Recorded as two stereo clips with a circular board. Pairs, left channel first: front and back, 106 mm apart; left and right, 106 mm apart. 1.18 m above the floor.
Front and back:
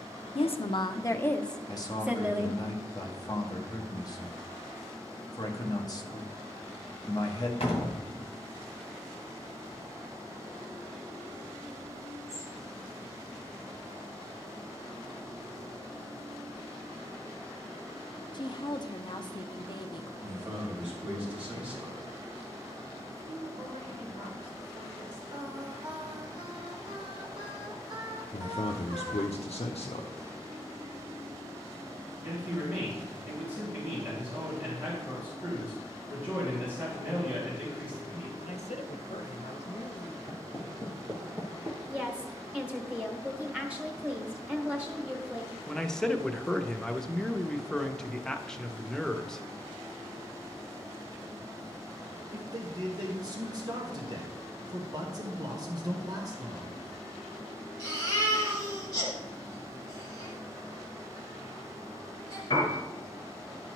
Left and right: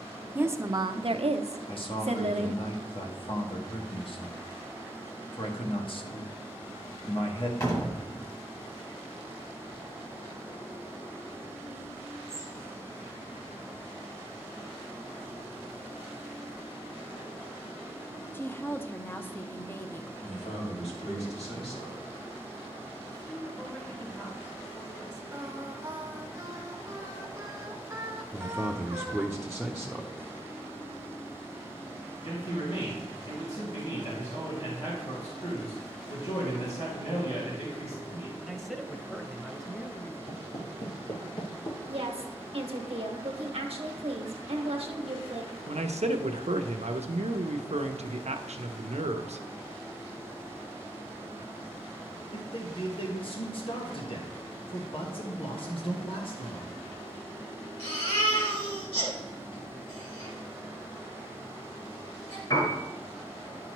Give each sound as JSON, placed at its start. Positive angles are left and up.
{"t": 0.3, "sound": "a woman speaking", "azimuth_deg": -20, "distance_m": 0.6}
{"t": 1.7, "sound": "a man speaking", "azimuth_deg": 55, "distance_m": 1.0}
{"t": 7.6, "sound": "a door slam", "azimuth_deg": 30, "distance_m": 1.6}
{"t": 12.3, "sound": "a bird", "azimuth_deg": 130, "distance_m": 1.4}
{"t": 18.3, "sound": "a woman speaking", "azimuth_deg": 25, "distance_m": 0.7}
{"t": 20.2, "sound": "a man speaking", "azimuth_deg": 105, "distance_m": 4.5}
{"t": 23.1, "sound": "a woman speaking", "azimuth_deg": 155, "distance_m": 3.0}
{"t": 25.3, "sound": "singing", "azimuth_deg": -150, "distance_m": 1.3}
{"t": 28.3, "sound": "a man speaking", "azimuth_deg": 0, "distance_m": 0.6}
{"t": 32.2, "sound": "a man speaking", "azimuth_deg": 110, "distance_m": 2.5}
{"t": 38.4, "sound": "a man speaking", "azimuth_deg": 0, "distance_m": 0.9}
{"t": 40.3, "sound": "footsteps", "azimuth_deg": 80, "distance_m": 3.0}
{"t": 41.9, "sound": "a woman speaking", "azimuth_deg": -100, "distance_m": 1.3}
{"t": 45.7, "sound": "a man speaking", "azimuth_deg": -85, "distance_m": 0.7}
{"t": 52.3, "sound": "a man speaking", "azimuth_deg": 125, "distance_m": 1.2}
{"t": 57.8, "sound": "a baby crying", "azimuth_deg": 55, "distance_m": 3.0}
{"t": 62.5, "sound": "a piano", "azimuth_deg": 45, "distance_m": 3.0}